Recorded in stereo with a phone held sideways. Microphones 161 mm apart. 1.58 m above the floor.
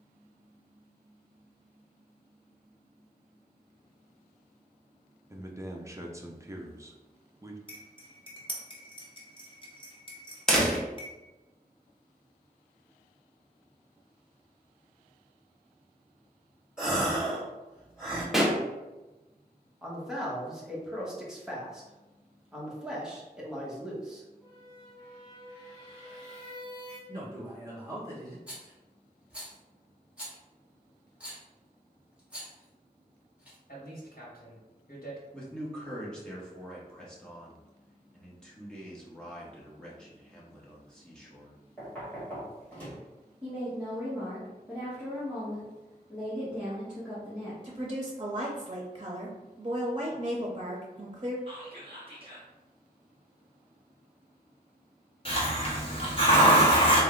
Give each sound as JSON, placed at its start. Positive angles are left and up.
{"t": 5.3, "sound": "a man speaking", "side_deg": -20, "distance_m": 0.5}
{"t": 7.7, "sound": "cutlery clinking", "side_deg": 30, "distance_m": 0.8}
{"t": 10.5, "sound": "a door slam", "side_deg": 5, "distance_m": 0.7}
{"t": 16.8, "sound": "a gasp", "side_deg": -5, "distance_m": 1.9}
{"t": 18.3, "sound": "a pop", "side_deg": 0, "distance_m": 0.6}
{"t": 19.8, "sound": "a man speaking", "side_deg": -5, "distance_m": 1.0}
{"t": 24.4, "sound": "a squeak", "side_deg": -15, "distance_m": 1.9}
{"t": 27.1, "sound": "a man speaking", "side_deg": -20, "distance_m": 1.8}
{"t": 28.5, "sound": "a rattle", "side_deg": -10, "distance_m": 1.4}
{"t": 33.7, "sound": "a man speaking", "side_deg": 65, "distance_m": 1.1}
{"t": 35.3, "sound": "a man speaking", "side_deg": 5, "distance_m": 1.1}
{"t": 41.8, "sound": "knocking", "side_deg": 10, "distance_m": 1.5}
{"t": 43.4, "sound": "a woman speaking", "side_deg": -5, "distance_m": 1.1}
{"t": 47.6, "sound": "a woman speaking", "side_deg": -35, "distance_m": 0.5}
{"t": 51.5, "sound": "whispering", "side_deg": -35, "distance_m": 1.6}
{"t": 55.2, "sound": "a hiss", "side_deg": 35, "distance_m": 0.9}